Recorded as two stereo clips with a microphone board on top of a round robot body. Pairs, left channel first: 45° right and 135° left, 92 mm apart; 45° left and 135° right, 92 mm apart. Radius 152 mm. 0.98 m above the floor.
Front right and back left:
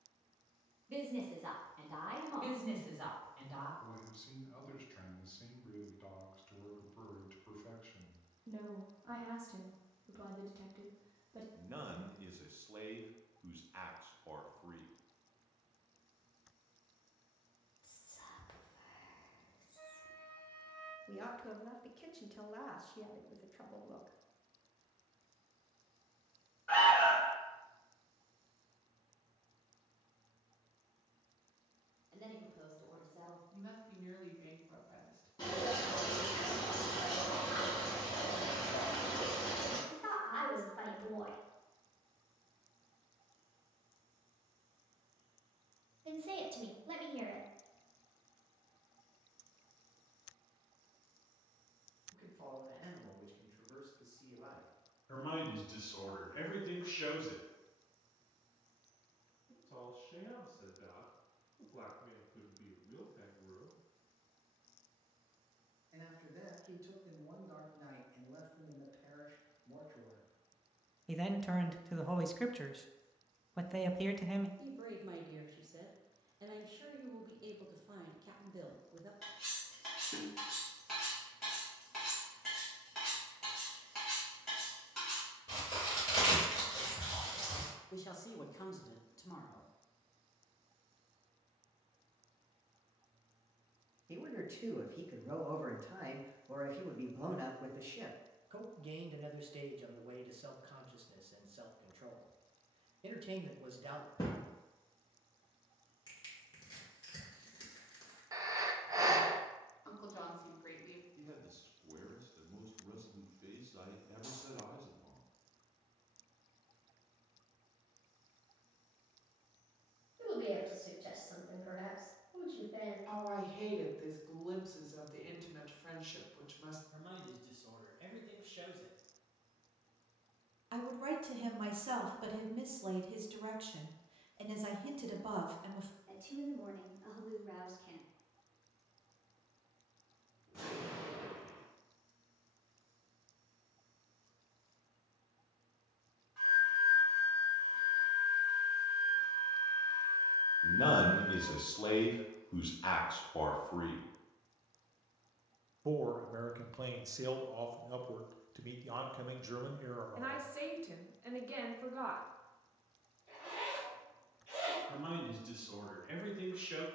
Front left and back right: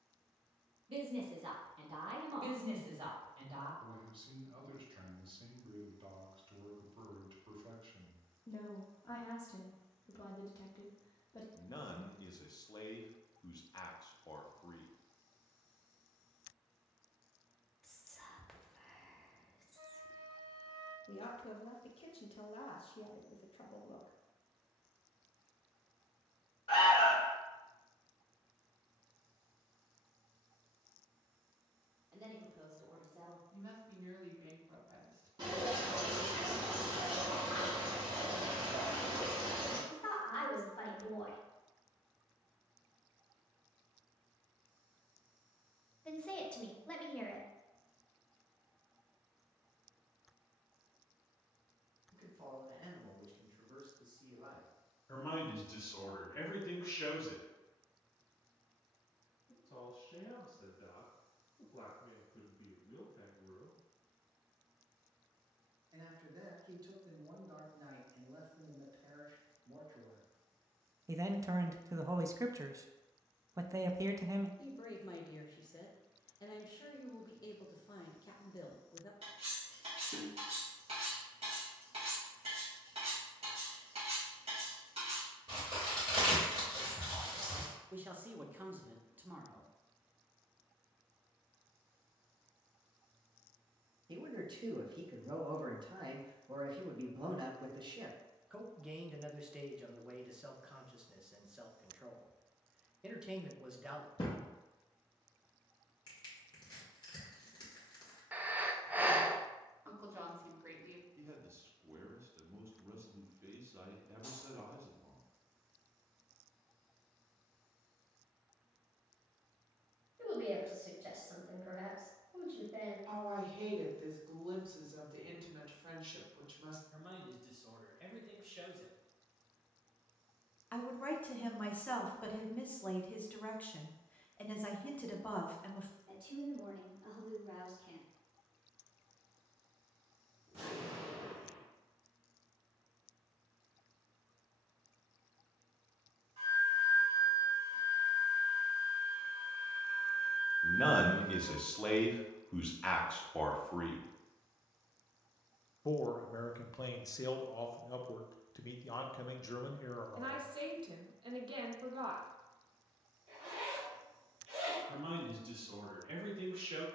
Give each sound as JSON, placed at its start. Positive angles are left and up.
{"t": 0.9, "sound": "a woman speaking", "azimuth_deg": -155, "distance_m": 1.5}
{"t": 2.4, "sound": "a woman speaking", "azimuth_deg": -145, "distance_m": 1.9}
{"t": 3.8, "sound": "a man speaking", "azimuth_deg": -125, "distance_m": 1.1}
{"t": 8.5, "sound": "a woman speaking", "azimuth_deg": 85, "distance_m": 0.7}
{"t": 11.5, "sound": "a man speaking", "azimuth_deg": 75, "distance_m": 0.7}
{"t": 17.8, "sound": "whispering", "azimuth_deg": -40, "distance_m": 0.9}
{"t": 19.8, "sound": "a flute", "azimuth_deg": -115, "distance_m": 0.8}
{"t": 21.1, "sound": "a woman speaking", "azimuth_deg": 40, "distance_m": 0.6}
{"t": 26.7, "sound": "an alarm", "azimuth_deg": 30, "distance_m": 1.1}
{"t": 32.1, "sound": "a woman speaking", "azimuth_deg": 180, "distance_m": 1.3}
{"t": 33.5, "sound": "a woman speaking", "azimuth_deg": 180, "distance_m": 1.8}
{"t": 35.4, "sound": "dripping", "azimuth_deg": -95, "distance_m": 0.5}
{"t": 39.9, "sound": "a woman speaking", "azimuth_deg": 45, "distance_m": 1.6}
{"t": 46.0, "sound": "a woman speaking", "azimuth_deg": 125, "distance_m": 0.8}
{"t": 52.1, "sound": "a man speaking", "azimuth_deg": -175, "distance_m": 1.5}
{"t": 55.1, "sound": "a man speaking", "azimuth_deg": -10, "distance_m": 1.1}
{"t": 59.5, "sound": "a man speaking", "azimuth_deg": 20, "distance_m": 1.7}
{"t": 65.9, "sound": "a man speaking", "azimuth_deg": -175, "distance_m": 1.2}
{"t": 71.1, "sound": "a man speaking", "azimuth_deg": -135, "distance_m": 0.5}
{"t": 74.6, "sound": "a woman speaking", "azimuth_deg": 90, "distance_m": 0.8}
{"t": 79.2, "sound": "cutlery clinking", "azimuth_deg": -135, "distance_m": 1.4}
{"t": 85.5, "sound": "a crack", "azimuth_deg": -175, "distance_m": 0.8}
{"t": 87.9, "sound": "a man speaking", "azimuth_deg": -75, "distance_m": 0.7}
{"t": 94.1, "sound": "a man speaking", "azimuth_deg": -165, "distance_m": 0.9}
{"t": 98.5, "sound": "a man speaking", "azimuth_deg": 140, "distance_m": 0.6}
{"t": 104.2, "sound": "a thud", "azimuth_deg": 10, "distance_m": 0.5}
{"t": 106.1, "sound": "crushing", "azimuth_deg": 0, "distance_m": 1.0}
{"t": 108.3, "sound": "breathing", "azimuth_deg": 160, "distance_m": 0.6}
{"t": 109.8, "sound": "a woman speaking", "azimuth_deg": -85, "distance_m": 0.9}
{"t": 111.2, "sound": "a man speaking", "azimuth_deg": 175, "distance_m": 0.9}
{"t": 114.2, "sound": "a dropped coin", "azimuth_deg": 115, "distance_m": 0.6}
{"t": 120.2, "sound": "a woman speaking", "azimuth_deg": 160, "distance_m": 1.2}
{"t": 123.1, "sound": "a woman speaking", "azimuth_deg": -135, "distance_m": 1.4}
{"t": 126.9, "sound": "a man speaking", "azimuth_deg": 150, "distance_m": 1.0}
{"t": 130.7, "sound": "a woman speaking", "azimuth_deg": 120, "distance_m": 0.5}
{"t": 136.1, "sound": "a woman speaking", "azimuth_deg": -160, "distance_m": 1.9}
{"t": 140.5, "sound": "an explosion", "azimuth_deg": -145, "distance_m": 1.7}
{"t": 146.4, "sound": "a flute", "azimuth_deg": -140, "distance_m": 1.8}
{"t": 150.6, "sound": "a man speaking", "azimuth_deg": -30, "distance_m": 0.7}
{"t": 155.8, "sound": "a man speaking", "azimuth_deg": 90, "distance_m": 0.5}
{"t": 160.2, "sound": "a woman speaking", "azimuth_deg": -160, "distance_m": 0.7}
{"t": 163.3, "sound": "a zipper", "azimuth_deg": -155, "distance_m": 1.8}
{"t": 164.9, "sound": "a man speaking", "azimuth_deg": -150, "distance_m": 1.1}